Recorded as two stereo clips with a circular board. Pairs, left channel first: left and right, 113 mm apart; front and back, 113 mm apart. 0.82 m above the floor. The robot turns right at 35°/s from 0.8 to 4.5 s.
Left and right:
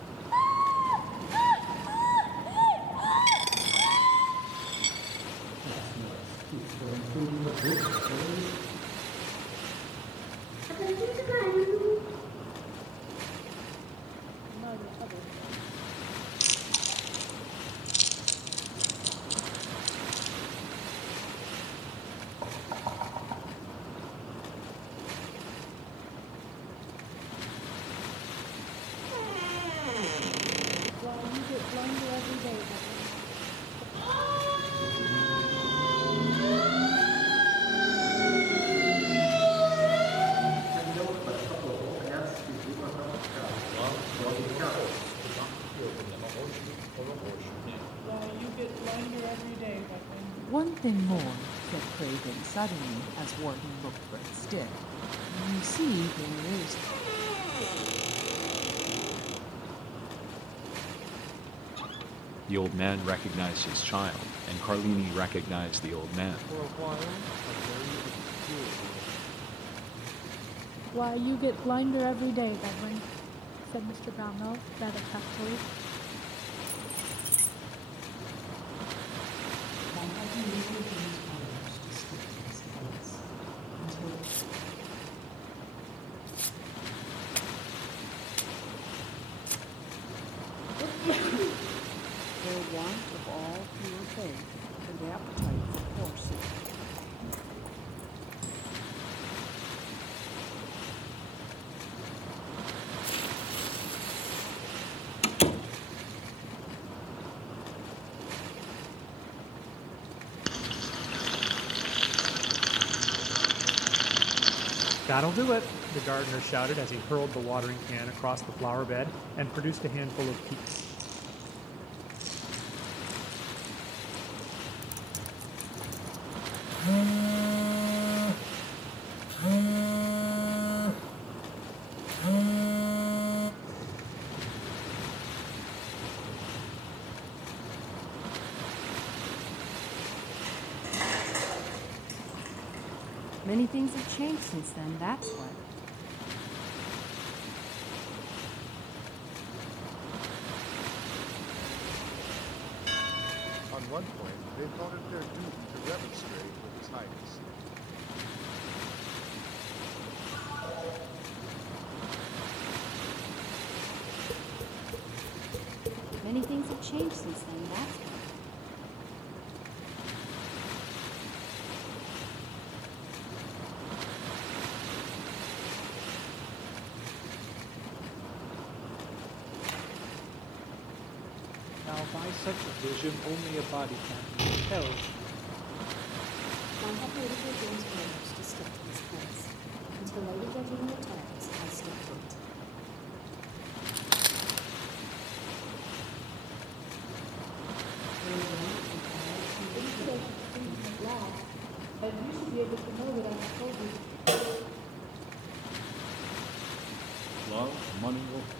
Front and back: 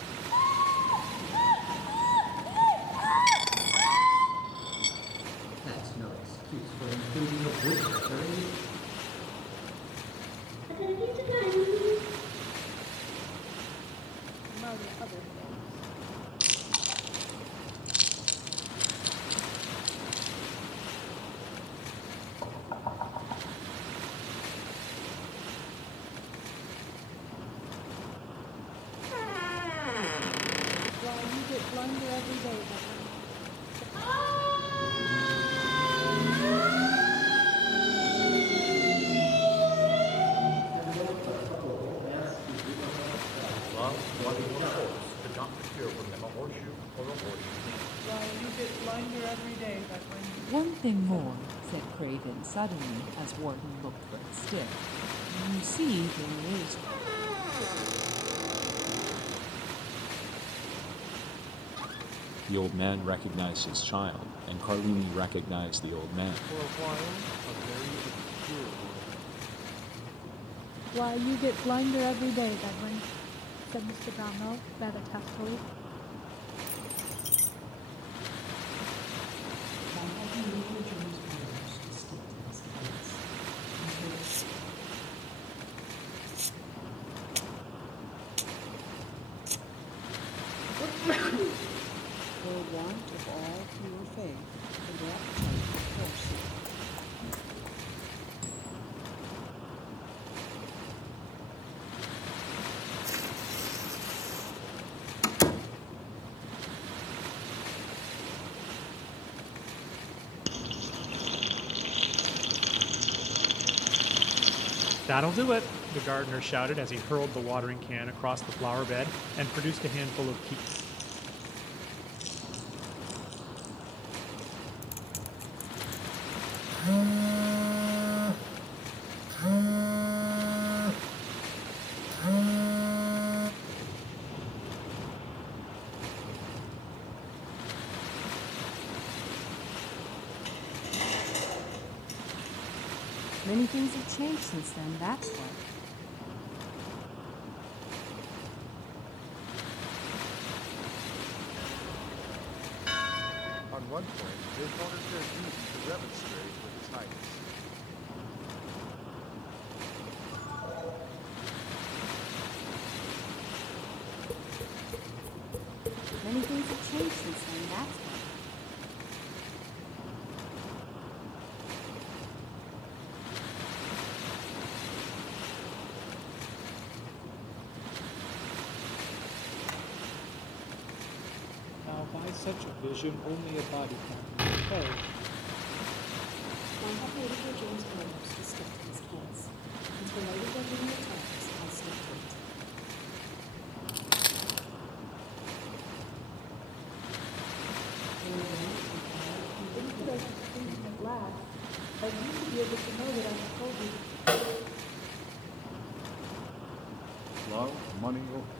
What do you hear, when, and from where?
0.3 s a scream: 10° right, 1.5 m; by 4.3 s 110° left, 1.5 m
3.3 s a dropped coin: 90° right, 0.8 m; by 5.2 s 45° right, 0.8 m
5.7 s a man speaking: 85° right, 8.5 m
7.5 s a ringtone: 45° right, 1.5 m
10.7 s singing: 160° right, 3.5 m
14.5 s a woman speaking: 80° right, 1.7 m
16.4 s chewing: 100° left, 1.8 m
22.4 s knocking: 45° right, 3.5 m
29.1 s a squeak: 75° right, 0.5 m
31.0 s a woman speaking: 70° right, 1.7 m
34.0 s a siren: 75° right, 5 m; by 40.6 s 175° left, 5 m
40.7 s a man speaking: 155° right, 10 m
43.7 s a man speaking: 75° right, 3 m
48.0 s a woman speaking: 85° right, 4 m
50.4 s a woman speaking: 145° left, 0.9 m
56.9 s a squeak: 125° left, 1.2 m
62.5 s a man speaking: 165° right, 0.6 m
66.5 s a man speaking: 110° right, 0.6 m
70.9 s a woman speaking: 50° left, 0.9 m
76.7 s keys jangling: 20° left, 0.5 m
79.9 s a woman speaking: 145° left, 6 m
84.2 s tearing paper: 165° left, 0.6 m
90.8 s a sneeze: 85° left, 2 m
92.4 s a woman speaking: 20° left, 1.1 m
95.4 s running footsteps: 90° right, 0.9 m; by 98.3 s 65° right, 4.5 m
98.4 s a dropped coin: 140° right, 4.5 m
103.0 s tearing paper: 120° left, 0.9 m
105.2 s a door slam: 60° left, 0.7 m
110.5 s frying: 175° left, 1.5 m
115.1 s a man speaking: 100° left, 0.8 m
120.7 s chewing: 20° right, 6.5 m
124.8 s typing on a keyboard: 35° right, 1.0 m
126.7 s a phone buzzing: 125° left, 0.9 m
133.6 s an explosion: 30° left, 1.8 m
140.4 s cutlery clinking: 20° right, 4.5 m
143.4 s a woman speaking: 40° left, 0.8 m
145.2 s a cowbell: 15° left, 7.5 m
151.6 s a bell: 100° right, 1.8 m
153.7 s a man speaking: 130° right, 0.7 m
160.3 s a ringtone: 35° left, 6 m
164.3 s tapping: 105° right, 2 m
166.2 s a woman speaking: 110° right, 1.3 m
179.7 s hammering: 120° left, 5 m
181.8 s a man speaking: 10° right, 1.3 m
184.4 s an explosion: 105° left, 2 m
186.8 s a woman speaking: 30° right, 3 m
193.5 s a crack: 45° right, 1.1 m
198.2 s a woman speaking: 5° right, 9.5 m
199.8 s a woman speaking: 60° right, 3 m
204.3 s a snare drum: 80° right, 2.5 m
207.4 s a man speaking: 120° right, 1.1 m